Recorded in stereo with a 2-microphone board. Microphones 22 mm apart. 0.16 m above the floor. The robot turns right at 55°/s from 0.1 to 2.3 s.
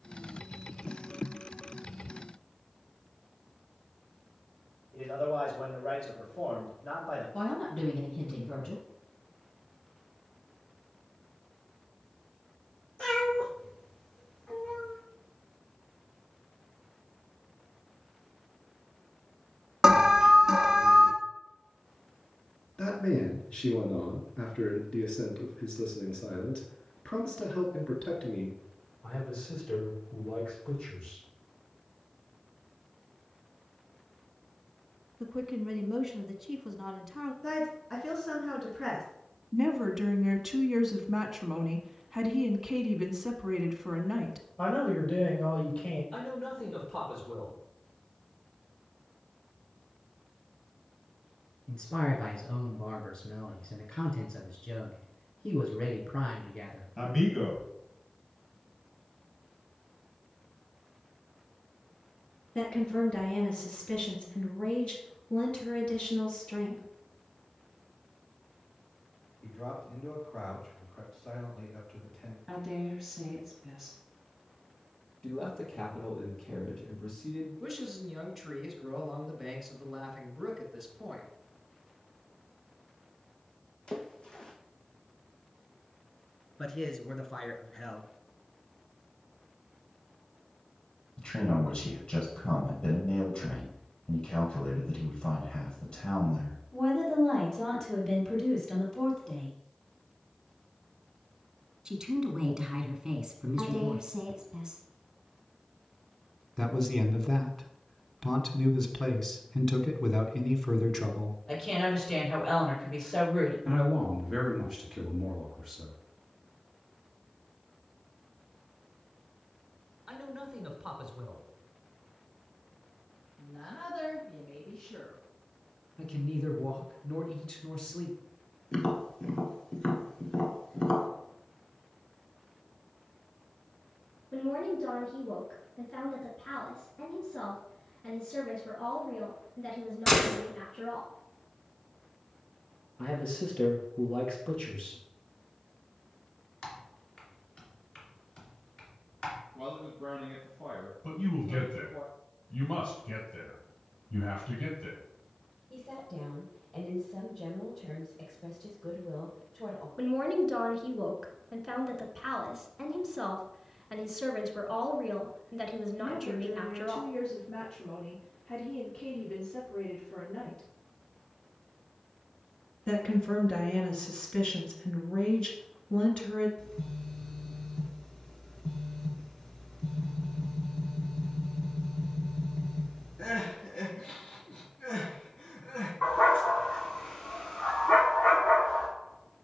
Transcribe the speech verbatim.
It is otherwise when the rites are performed, not by the... Why, I'm not doing any hinting, Virgil. That man, she went on, after the assent of his listening silence, promised to help in protecting me. I have a sister who likes butchers. The quick and ready motion of the chief was not entirely... Guys, I feel somehow depressed. Never during their two years of matrimony had he and Katie been separated for a night. I know you're doing all you can. I know nothing of Papa's will. Inspired by his own barbarous melodies and the contents of his jug, he was ready primed to gather. Amigo! That confirmed Diana's suspicions, and rage lent her additional strength. He dropped into a crouch and crept silently up to the tent. I dare say it's best. He left the capital in the carriage and proceeded. Bushes and young trees grow along the banks of the Laughing Brook at this point. But his were the fire of hell. The train on which he had just come had been a mail train, and he calculated that he would find half the town there. Whether the lights ought to have been produced on the fourth day. She turned away to hide her face from Mister I dare say it's best. That was the end of that. Daunt knew his place, and took it without any further trouble. I can't understand how Eleanor could be so rude. And I longed very much to kill a Morlock or so. I know nothing of Papa's will. None other, you may be sure. I can neither walk, nor eat, nor sleep. When morning dawned, he woke, and found that the palace, and himself, and his servants were all real, and that he was not dreaming after all. I have a sister who likes butchers. While it was browning at the fire... But you will get there. You must get there. You have to get there. He sat down, and in some general terms expressed his goodwill toward all. When morning dawned, he woke, and found that the palace, and himself, and his servants were all real, and that he was not Never dreaming after all. Two years of matrimony had he and Katie been separated for a night. That confirmed Diana's suspicions, and rage lent her a...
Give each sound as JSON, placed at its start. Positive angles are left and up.
{"t": 4.9, "sound": "a man speaking", "side_deg": 75, "distance_m": 4.5}
{"t": 7.3, "sound": "a woman speaking", "side_deg": 50, "distance_m": 3.5}
{"t": 13.0, "sound": "a cat meowing", "side_deg": 75, "distance_m": 4.0}
{"t": 19.8, "sound": "an alarm", "side_deg": -25, "distance_m": 1.0}
{"t": 22.8, "sound": "a man speaking", "side_deg": 55, "distance_m": 1.9}
{"t": 29.0, "sound": "a man speaking", "side_deg": 60, "distance_m": 4.5}
{"t": 35.2, "sound": "a woman speaking", "side_deg": -10, "distance_m": 1.1}
{"t": 37.4, "sound": "a woman speaking", "side_deg": 10, "distance_m": 2.0}
{"t": 39.5, "sound": "a woman speaking", "side_deg": -10, "distance_m": 1.0}
{"t": 44.6, "sound": "a man speaking", "side_deg": 65, "distance_m": 4.0}
{"t": 46.1, "sound": "a man speaking", "side_deg": 50, "distance_m": 4.0}
{"t": 51.7, "sound": "a man speaking", "side_deg": 50, "distance_m": 3.0}
{"t": 57.0, "sound": "a man speaking", "side_deg": 10, "distance_m": 3.0}
{"t": 62.5, "sound": "a woman speaking", "side_deg": 55, "distance_m": 3.0}
{"t": 69.4, "sound": "a man speaking", "side_deg": 35, "distance_m": 3.5}
{"t": 72.5, "sound": "a woman speaking", "side_deg": 5, "distance_m": 3.0}
{"t": 75.2, "sound": "a man speaking", "side_deg": 35, "distance_m": 3.0}
{"t": 77.6, "sound": "a man speaking", "side_deg": 0, "distance_m": 2.0}
{"t": 83.9, "sound": "a splash", "side_deg": 45, "distance_m": 1.8}
{"t": 86.6, "sound": "a man speaking", "side_deg": 25, "distance_m": 1.8}
{"t": 91.2, "sound": "a man speaking", "side_deg": 60, "distance_m": 3.5}
{"t": 96.7, "sound": "a woman speaking", "side_deg": 25, "distance_m": 3.5}
{"t": 101.8, "sound": "a woman speaking", "side_deg": -25, "distance_m": 1.4}
{"t": 103.6, "sound": "a woman speaking", "side_deg": -35, "distance_m": 1.9}
{"t": 106.6, "sound": "a man speaking", "side_deg": 20, "distance_m": 1.1}
{"t": 111.5, "sound": "a woman speaking", "side_deg": 25, "distance_m": 3.5}
{"t": 113.7, "sound": "a man speaking", "side_deg": 15, "distance_m": 2.0}
{"t": 120.1, "sound": "a man speaking", "side_deg": -30, "distance_m": 1.6}
{"t": 123.4, "sound": "a woman speaking", "side_deg": 35, "distance_m": 1.8}
{"t": 126.0, "sound": "a man speaking", "side_deg": 45, "distance_m": 2.0}
{"t": 128.7, "sound": "tapping", "side_deg": 50, "distance_m": 1.3}
{"t": 134.3, "sound": "a woman speaking", "side_deg": 50, "distance_m": 2.5}
{"t": 140.1, "sound": "a gunshot", "side_deg": 20, "distance_m": 1.2}
{"t": 143.0, "sound": "a man speaking", "side_deg": 60, "distance_m": 3.0}
{"t": 146.6, "sound": "typing on a keyboard", "side_deg": 55, "distance_m": 2.5}
{"t": 149.6, "sound": "a man speaking", "side_deg": -5, "distance_m": 2.0}
{"t": 151.0, "sound": "a man speaking", "side_deg": 65, "distance_m": 4.0}
{"t": 155.7, "sound": "a woman speaking", "side_deg": 15, "distance_m": 3.0}
{"t": 160.0, "sound": "a woman speaking", "side_deg": 0, "distance_m": 1.7}
{"t": 166.0, "sound": "a woman speaking", "side_deg": 60, "distance_m": 2.0}
{"t": 172.9, "sound": "a woman speaking", "side_deg": 45, "distance_m": 2.0}
{"t": 176.6, "sound": "a phone buzzing", "side_deg": 35, "distance_m": 1.5}
{"t": 183.2, "sound": "crying", "side_deg": 60, "distance_m": 3.0}
{"t": 186.0, "sound": "a dog barking", "side_deg": 75, "distance_m": 4.5}